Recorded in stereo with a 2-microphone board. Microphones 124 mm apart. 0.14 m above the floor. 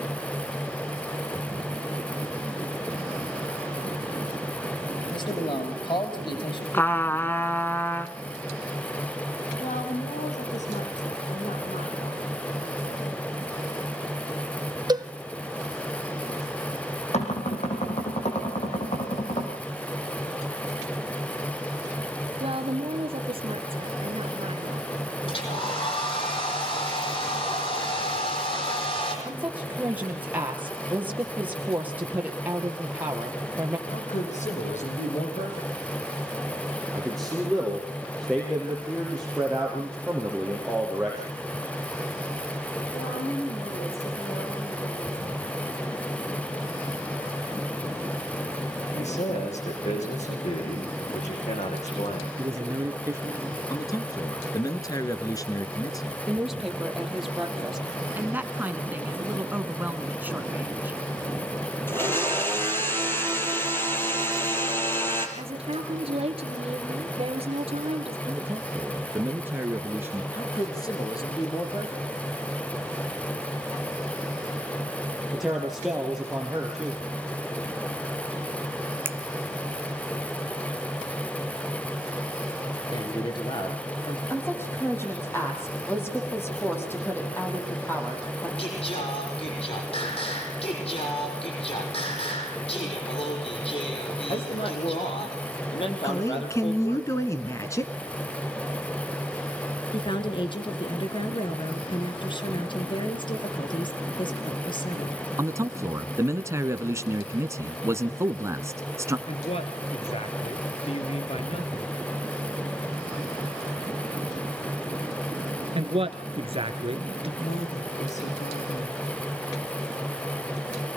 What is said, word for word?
Mister Malone, call to the attention. Ah. Well, the rules of this month. Well, the mornings of this month are not When such arrangements ask, Elizabeth was forced to put it out of her power, or not. Good signals that you want her? I could see little, save that it appeared to spread out interminably in all directions. He says that there's this activity which you cannot explain. It is a new Christmas. On the top floor, the Military Revolutionary Committee. The newspaper at his breakfast. And that kind of thing is a little overwhelming at short range. As it happens late in the evening, there is no time to spend. On the top floor, the Military Revolutionary. How could symbolism be more perfect? The terrible spell was upon her, too. Read it aloud. On such encouragements asked, Elizabeth was forced to put it out of her power. Good job, good job. Good job, good job. As the night wore on, the men found rather can you do any magic? He found an agent of the Underground Railroad, and after surmounting various difficulties, his plot was settled. On the top floor, the Military Revolutionary Committee was in full blast. Struck. What exactly do you mean by nothing? And what exactly?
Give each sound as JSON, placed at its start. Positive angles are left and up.
{"t": 5.1, "sound": "a man speaking", "side_deg": 40, "distance_m": 5.0}
{"t": 6.7, "sound": "a trumpet", "side_deg": 20, "distance_m": 0.8}
{"t": 9.6, "sound": "a woman speaking", "side_deg": 75, "distance_m": 5.0}
{"t": 14.9, "sound": "a cowbell", "side_deg": -35, "distance_m": 1.5}
{"t": 17.1, "sound": "knocking", "side_deg": 65, "distance_m": 5.5}
{"t": 22.4, "sound": "a woman speaking", "side_deg": -50, "distance_m": 3.0}
{"t": 25.3, "sound": "a hair dryer", "side_deg": 45, "distance_m": 5.5}
{"t": 29.2, "sound": "a woman speaking", "side_deg": -15, "distance_m": 3.5}
{"t": 33.9, "sound": "a man speaking", "side_deg": 70, "distance_m": 7.0}
{"t": 36.9, "sound": "a man speaking", "side_deg": 5, "distance_m": 4.5}
{"t": 42.9, "sound": "a woman speaking", "side_deg": 55, "distance_m": 8.0}
{"t": 48.9, "sound": "a man speaking", "side_deg": 70, "distance_m": 6.5}
{"t": 52.4, "sound": "a man speaking", "side_deg": -20, "distance_m": 1.8}
{"t": 53.7, "sound": "a man speaking", "side_deg": 30, "distance_m": 1.6}
{"t": 56.3, "sound": "a woman speaking", "side_deg": -5, "distance_m": 3.5}
{"t": 58.1, "sound": "a woman speaking", "side_deg": -15, "distance_m": 1.1}
{"t": 61.9, "sound": "a blender", "side_deg": 15, "distance_m": 3.5}
{"t": 65.4, "sound": "a woman speaking", "side_deg": -50, "distance_m": 2.5}
{"t": 68.3, "sound": "a man speaking", "side_deg": -15, "distance_m": 1.9}
{"t": 70.3, "sound": "a man speaking", "side_deg": 30, "distance_m": 4.0}
{"t": 75.3, "sound": "a man speaking", "side_deg": -5, "distance_m": 2.5}
{"t": 79.0, "sound": "a finger snap", "side_deg": -20, "distance_m": 1.6}
{"t": 82.9, "sound": "a man speaking", "side_deg": 40, "distance_m": 3.0}
{"t": 84.3, "sound": "a woman speaking", "side_deg": 20, "distance_m": 6.0}
{"t": 88.6, "sound": "singing", "side_deg": 55, "distance_m": 6.5}
{"t": 94.3, "sound": "a man speaking", "side_deg": 50, "distance_m": 4.5}
{"t": 96.0, "sound": "a man speaking", "side_deg": 25, "distance_m": 1.8}
{"t": 99.9, "sound": "a woman speaking", "side_deg": 40, "distance_m": 1.8}
{"t": 105.4, "sound": "a man speaking", "side_deg": -25, "distance_m": 1.1}
{"t": 109.3, "sound": "a man speaking", "side_deg": 55, "distance_m": 2.5}
{"t": 115.8, "sound": "a man speaking", "side_deg": -50, "distance_m": 1.8}
{"t": 117.4, "sound": "a woman speaking", "side_deg": 70, "distance_m": 6.5}